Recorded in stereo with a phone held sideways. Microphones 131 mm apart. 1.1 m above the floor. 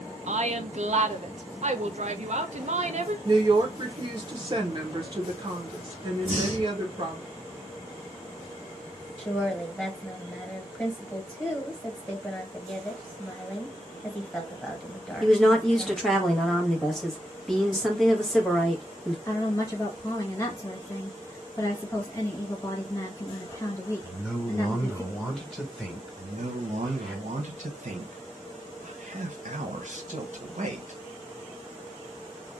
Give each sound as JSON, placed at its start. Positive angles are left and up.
{"t": 0.3, "sound": "a woman speaking", "side_deg": -60, "distance_m": 0.5}
{"t": 3.2, "sound": "a woman speaking", "side_deg": -35, "distance_m": 0.8}
{"t": 6.2, "sound": "breathing", "side_deg": -60, "distance_m": 1.1}
{"t": 9.2, "sound": "a woman speaking", "side_deg": 0, "distance_m": 0.9}
{"t": 15.2, "sound": "a woman speaking", "side_deg": 5, "distance_m": 0.9}
{"t": 19.2, "sound": "a woman speaking", "side_deg": 20, "distance_m": 1.3}
{"t": 24.0, "sound": "a man speaking", "side_deg": 5, "distance_m": 0.8}
{"t": 26.2, "sound": "a man speaking", "side_deg": -70, "distance_m": 0.8}